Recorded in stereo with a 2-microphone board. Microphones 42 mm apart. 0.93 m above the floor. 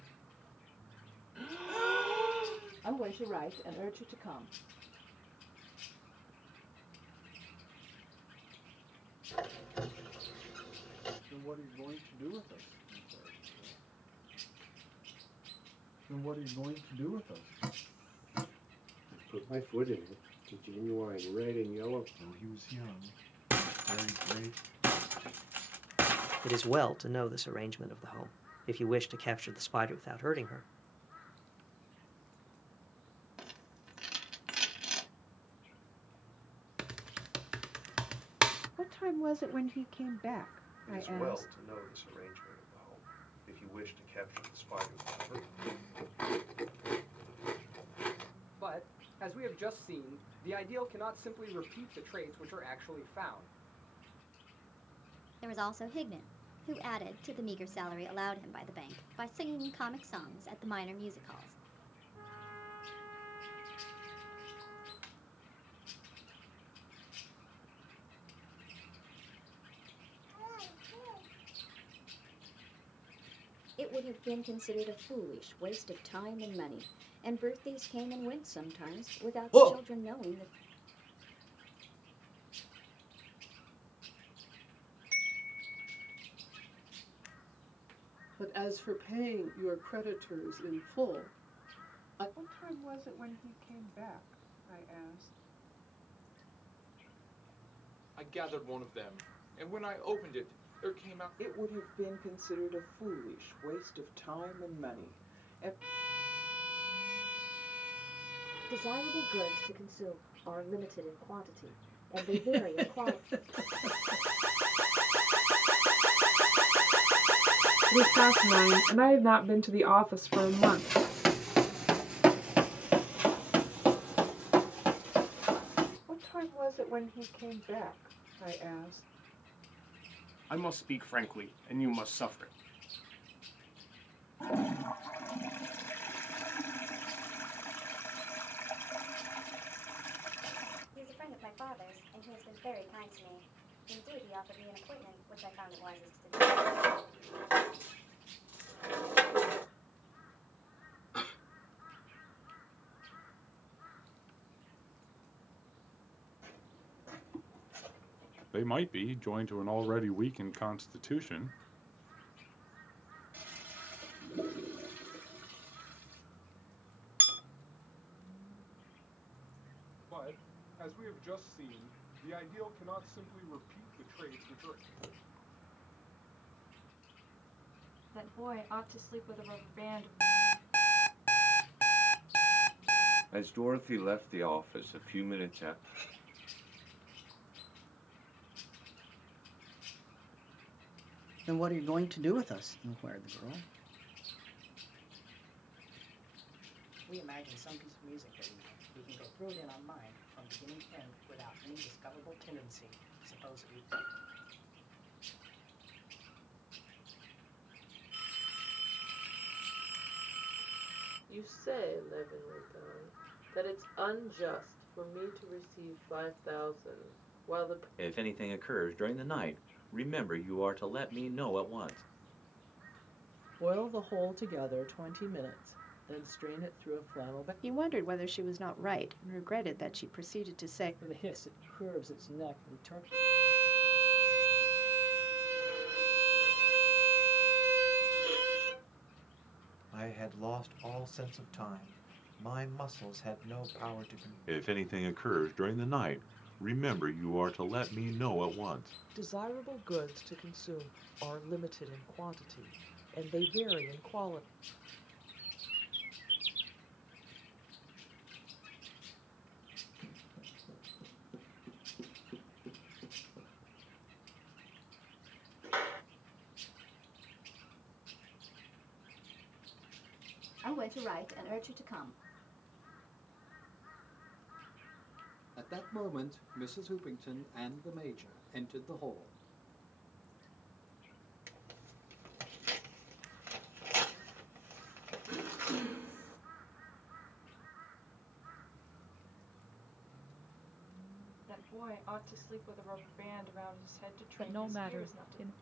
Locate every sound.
1.4 s a gasp: 15° right (ahead or behind), 1.2 m
2.8 s a woman speaking: 45° right (ahead or behind), 1.8 m
9.3 s a squeak: 15° left (ahead or behind), 1.1 m
11.3 s a man speaking: 60° right (ahead or behind), 1.8 m
16.1 s a man speaking: 60° right (ahead or behind), 1.0 m
17.6 s dripping: 30° right (ahead or behind), 1.9 m
19.1 s a man speaking: 65° right (ahead or behind), 2.5 m
22.1 s a man speaking: 35° left (ahead or behind), 0.8 m
23.5 s breaking glass: 55° right (ahead or behind), 0.7 m
26.4 s a man speaking: centre (ahead or behind), 0.6 m
33.4 s a rattle: 15° right (ahead or behind), 1.1 m
36.8 s typing on a keyboard: 20° right (ahead or behind), 0.5 m
38.8 s a woman speaking: 15° right (ahead or behind), 0.5 m
40.9 s a man speaking: 45° right (ahead or behind), 2.5 m
44.4 s chewing: 30° left (ahead or behind), 1.2 m
48.6 s a man speaking: 40° right (ahead or behind), 1.4 m
55.4 s a woman speaking: 10° left (ahead or behind), 0.7 m
62.1 s a trumpet: 55° right (ahead or behind), 2.5 m
65.0 s a ringtone: 50° right (ahead or behind), 3.5 m
70.3 s a child speaking: 90° right, 1.7 m
73.8 s a woman speaking: 10° right (ahead or behind), 0.9 m
79.5 s a shout: 30° left (ahead or behind), 0.6 m
85.1 s a chime: 85° right, 2 m
88.4 s a woman speaking: 75° right (ahead or behind), 1.4 m
92.4 s a woman speaking: 30° right (ahead or behind), 1.2 m
98.2 s a man speaking: centre (ahead or behind), 1.3 m
101.4 s a woman speaking: 50° right (ahead or behind), 2 m
105.8 s a violin: 25° right (ahead or behind), 0.6 m
108.7 s a woman speaking: 40° right (ahead or behind), 3 m
112.2 s a giggle: 20° right (ahead or behind), 1.1 m
113.5 s an alarm: 70° right (ahead or behind), 2.0 m
117.9 s a woman speaking: 45° right (ahead or behind), 0.9 m
120.3 s running footsteps: 10° left (ahead or behind), 1.1 m; by 126.0 s 40° right (ahead or behind), 2.5 m
126.1 s a woman speaking: 80° right, 2.5 m
130.5 s a man speaking: 35° left (ahead or behind), 1.0 m
134.4 s a toilet flushing: 70° left (ahead or behind), 0.6 m
140.9 s a woman speaking: 75° right (ahead or behind), 3 m
146.3 s a rattle: 50° right (ahead or behind), 1.7 m
151.1 s a cough: 25° left (ahead or behind), 1.2 m
156.4 s footsteps: 70° right (ahead or behind), 3 m; by 158.4 s 50° right (ahead or behind), 3 m
158.5 s a man speaking: 15° left (ahead or behind), 0.5 m
163.3 s a toilet flushing: 55° right (ahead or behind), 1.7 m
167.2 s a bell: 50° right (ahead or behind), 0.6 m
170.1 s a man speaking: 25° right (ahead or behind), 1.8 m
174.9 s scissors: 55° right (ahead or behind), 1.1 m
178.1 s a woman speaking: 45° right (ahead or behind), 3 m
180.2 s an alarm clock: 55° left (ahead or behind), 0.6 m
183.3 s a man speaking: 60° right (ahead or behind), 0.9 m
185.8 s a clink: 80° right, 2.5 m
191.5 s a man speaking: 10° right (ahead or behind), 0.7 m
197.0 s a man speaking: centre (ahead or behind), 1.6 m
203.9 s a piano: 30° right (ahead or behind), 1.3 m
208.1 s a phone ringing: 40° right (ahead or behind), 1.0 m
211.3 s a woman speaking: 75° right (ahead or behind), 3 m
218.0 s a man speaking: 25° left (ahead or behind), 1.0 m
223.6 s a woman speaking: 65° right (ahead or behind), 0.8 m
227.6 s a woman speaking: 10° left (ahead or behind), 0.5 m
231.0 s a man speaking: 15° left (ahead or behind), 0.8 m
233.1 s a violin: 80° right, 2 m
239.9 s a man speaking: 20° left (ahead or behind), 0.9 m
244.5 s a man speaking: 10° left (ahead or behind), 0.5 m
249.2 s a woman speaking: 20° left (ahead or behind), 0.6 m
253.4 s a bird: 55° right (ahead or behind), 0.6 m
260.0 s footsteps: 25° left (ahead or behind), 1.0 m; by 263.5 s 60° right (ahead or behind), 1.9 m
265.6 s a clap: 75° right (ahead or behind), 1.9 m
270.6 s a woman speaking: 65° right (ahead or behind), 2.5 m
275.6 s a man speaking: centre (ahead or behind), 1.1 m
281.5 s tearing paper: 70° right (ahead or behind), 1.6 m
285.3 s throat clearing: 60° right (ahead or behind), 1.8 m
291.5 s a woman speaking: 50° right (ahead or behind), 3 m
294.4 s a woman speaking: 35° right (ahead or behind), 0.5 m